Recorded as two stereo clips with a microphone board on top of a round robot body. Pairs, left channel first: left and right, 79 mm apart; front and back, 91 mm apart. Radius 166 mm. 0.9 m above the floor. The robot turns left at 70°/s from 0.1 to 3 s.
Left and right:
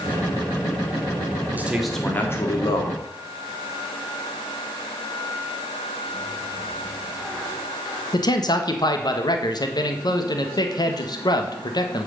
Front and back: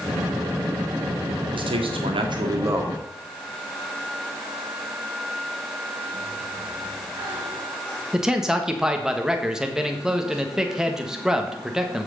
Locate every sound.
1.5 s a man speaking: 155° right, 2 m; by 3.0 s 100° left, 2 m
8.1 s a man speaking: 95° left, 1.6 m